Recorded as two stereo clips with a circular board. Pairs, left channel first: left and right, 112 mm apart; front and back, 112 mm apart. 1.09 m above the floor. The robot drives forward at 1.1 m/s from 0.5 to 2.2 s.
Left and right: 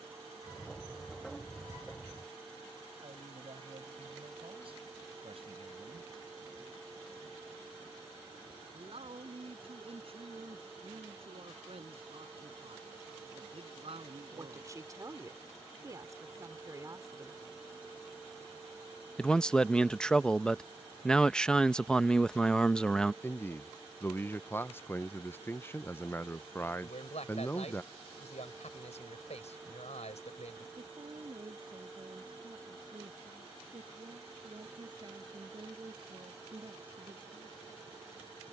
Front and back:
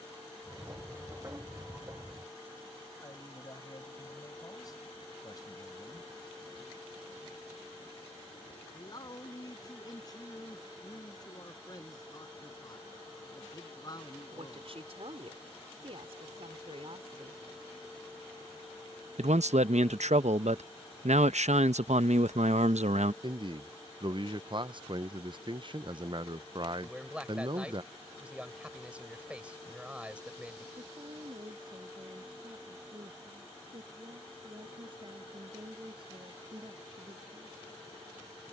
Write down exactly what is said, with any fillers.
Aí mudar aqui com os botões. Press control button. Allow me to introduce you to our friend Doctor Potter, the big brown wolf. What did she tell you? He asked with some curiosity. It once led me into trouble, but now it shines upon me with my arms around. Indeed, the leisure class claims a distinction as a matter of pride, and no doubt. It was the unhappiness in your face and your eyes that made the. If I may say there is but a creature which walks like myself in jungle search, that should be true.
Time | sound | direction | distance
3.0 | a man speaking | 55° right | ?
8.8 | a man speaking | 55° right | ?
14.3 | a woman speaking | 150° right | ?
19.2 | a man speaking | 175° left | ?
23.2 | a man speaking | 155° left | ?
26.8 | a man speaking | 100° left | ?
30.8 | a woman speaking | 135° right | ?